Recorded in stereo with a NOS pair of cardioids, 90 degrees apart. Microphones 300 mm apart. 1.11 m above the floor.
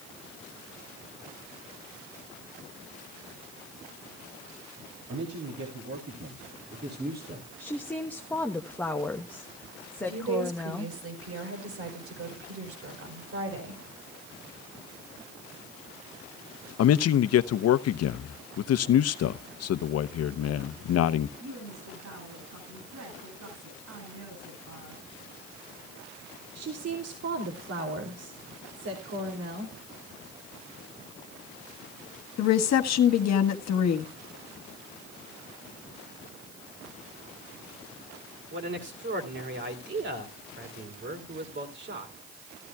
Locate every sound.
5.1 s a man speaking: 60° right, 3 m; by 7.5 s 30° right, 2.5 m
7.6 s a woman speaking: 5° left, 1.0 m
10.0 s a woman speaking: 50° right, 4.5 m
16.8 s a man speaking: 60° left, 0.8 m
21.4 s a woman speaking: 65° right, 8.5 m
26.6 s a woman speaking: 60° right, 3 m
32.4 s a woman speaking: 65° left, 1.5 m
38.5 s a man speaking: 40° right, 3.5 m